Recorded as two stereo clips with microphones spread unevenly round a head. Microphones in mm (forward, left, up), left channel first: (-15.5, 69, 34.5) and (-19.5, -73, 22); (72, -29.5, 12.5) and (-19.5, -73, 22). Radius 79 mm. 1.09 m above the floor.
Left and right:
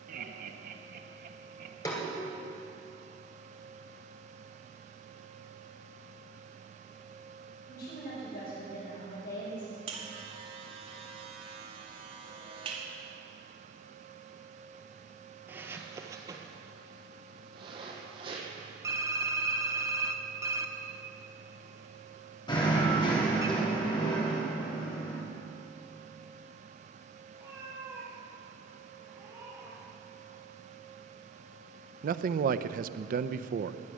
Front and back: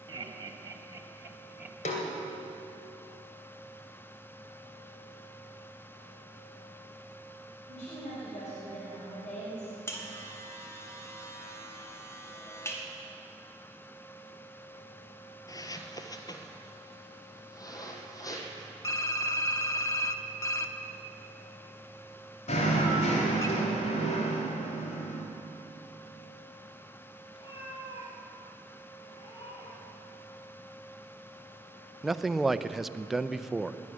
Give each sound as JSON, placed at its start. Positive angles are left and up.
{"t": 0.1, "sound": "laughter", "azimuth_deg": -110, "distance_m": 2.5}
{"t": 1.9, "sound": "a snare drum", "azimuth_deg": 20, "distance_m": 2.5}
{"t": 7.7, "sound": "a woman speaking", "azimuth_deg": 55, "distance_m": 4.5}
{"t": 9.9, "sound": "a buzzer", "azimuth_deg": -40, "distance_m": 2.5}
{"t": 15.5, "sound": "footsteps", "azimuth_deg": -10, "distance_m": 1.3}
{"t": 18.8, "sound": "typing on a keyboard", "azimuth_deg": -25, "distance_m": 0.7}
{"t": 22.5, "sound": "knocking", "azimuth_deg": 25, "distance_m": 2.5}
{"t": 27.3, "sound": "a cat meowing", "azimuth_deg": -15, "distance_m": 4.0}
{"t": 32.0, "sound": "a man speaking", "azimuth_deg": -65, "distance_m": 0.6}